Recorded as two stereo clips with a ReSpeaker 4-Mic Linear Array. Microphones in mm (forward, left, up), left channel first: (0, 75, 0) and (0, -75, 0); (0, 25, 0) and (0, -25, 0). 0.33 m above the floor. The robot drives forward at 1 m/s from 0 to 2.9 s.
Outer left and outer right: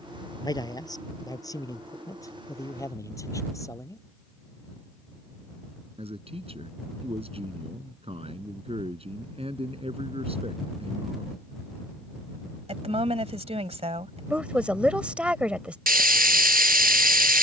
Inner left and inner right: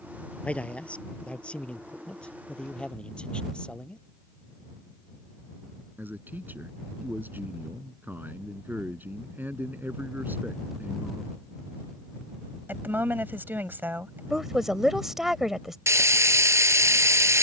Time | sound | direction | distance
0.4 | a man speaking | 25° left (ahead or behind) | ?
6.0 | a man speaking | 40° right (ahead or behind) | ?
12.7 | a woman speaking | 45° right (ahead or behind) | ?
14.3 | a woman speaking | 10° right (ahead or behind) | ?
15.9 | frying | 75° right (ahead or behind) | ?